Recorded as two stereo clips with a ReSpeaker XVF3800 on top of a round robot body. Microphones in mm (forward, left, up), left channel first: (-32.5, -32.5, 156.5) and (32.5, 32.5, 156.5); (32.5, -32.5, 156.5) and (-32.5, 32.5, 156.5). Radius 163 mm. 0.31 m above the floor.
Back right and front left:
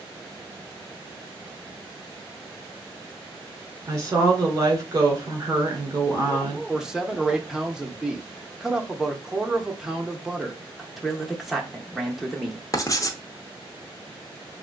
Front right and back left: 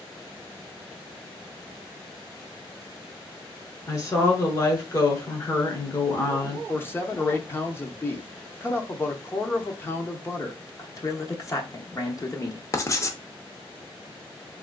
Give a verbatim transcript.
I saw the life go from her and go on. Or seven or eight pounds of beef. Cut up about a quarter of a pound of butter. A thrill of excitement ran through the meat.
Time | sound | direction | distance
3.9 | a woman speaking | straight ahead | 1.8 m
6.7 | a man speaking | 30° right | 0.9 m
10.8 | a man speaking | 45° right | 1.1 m
12.7 | writing | 90° right | 0.9 m